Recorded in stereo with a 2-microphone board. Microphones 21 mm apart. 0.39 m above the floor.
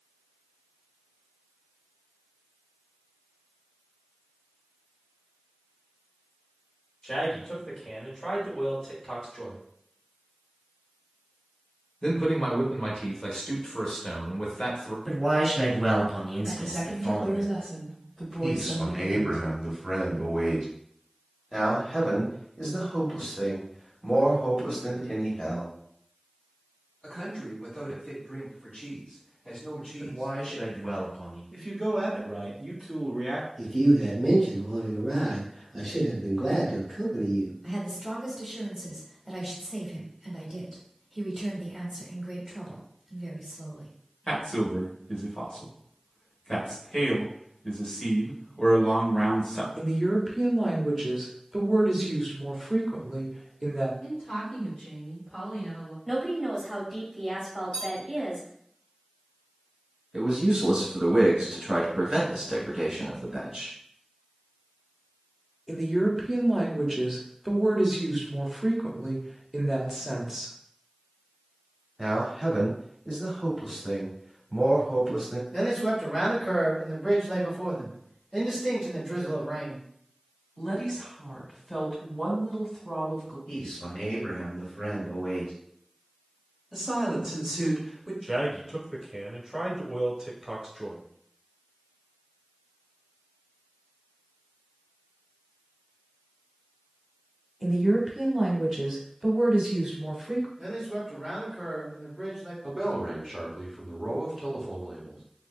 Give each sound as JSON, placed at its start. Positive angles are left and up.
{"t": 7.0, "sound": "a man speaking", "side_deg": 35, "distance_m": 2.0}
{"t": 12.0, "sound": "a man speaking", "side_deg": 35, "distance_m": 1.0}
{"t": 15.1, "sound": "a man speaking", "side_deg": 0, "distance_m": 1.8}
{"t": 16.4, "sound": "a woman speaking", "side_deg": 10, "distance_m": 1.4}
{"t": 18.4, "sound": "a man speaking", "side_deg": -35, "distance_m": 1.1}
{"t": 21.5, "sound": "a man speaking", "side_deg": 35, "distance_m": 1.6}
{"t": 27.0, "sound": "a man speaking", "side_deg": 65, "distance_m": 2.0}
{"t": 30.0, "sound": "a man speaking", "side_deg": 30, "distance_m": 1.3}
{"t": 31.5, "sound": "a man speaking", "side_deg": 15, "distance_m": 0.8}
{"t": 33.6, "sound": "a man speaking", "side_deg": 20, "distance_m": 1.9}
{"t": 37.6, "sound": "a woman speaking", "side_deg": -20, "distance_m": 1.1}
{"t": 44.3, "sound": "a man speaking", "side_deg": 45, "distance_m": 1.1}
{"t": 49.8, "sound": "a woman speaking", "side_deg": -10, "distance_m": 1.0}
{"t": 54.0, "sound": "a woman speaking", "side_deg": 50, "distance_m": 2.0}
{"t": 56.0, "sound": "a woman speaking", "side_deg": 15, "distance_m": 1.7}
{"t": 57.7, "sound": "a bell", "side_deg": 65, "distance_m": 2.0}
{"t": 60.1, "sound": "a man speaking", "side_deg": -45, "distance_m": 1.5}
{"t": 65.7, "sound": "a woman speaking", "side_deg": -5, "distance_m": 0.9}
{"t": 72.0, "sound": "a man speaking", "side_deg": -20, "distance_m": 1.1}
{"t": 75.5, "sound": "a man speaking", "side_deg": 25, "distance_m": 1.7}
{"t": 80.6, "sound": "a woman speaking", "side_deg": 25, "distance_m": 2.0}
{"t": 83.5, "sound": "a man speaking", "side_deg": 35, "distance_m": 1.0}
{"t": 86.7, "sound": "a woman speaking", "side_deg": 5, "distance_m": 1.2}
{"t": 88.2, "sound": "a man speaking", "side_deg": -25, "distance_m": 1.0}
{"t": 97.6, "sound": "a woman speaking", "side_deg": -30, "distance_m": 0.9}
{"t": 100.6, "sound": "a man speaking", "side_deg": 5, "distance_m": 1.4}
{"t": 102.6, "sound": "a man speaking", "side_deg": 5, "distance_m": 1.1}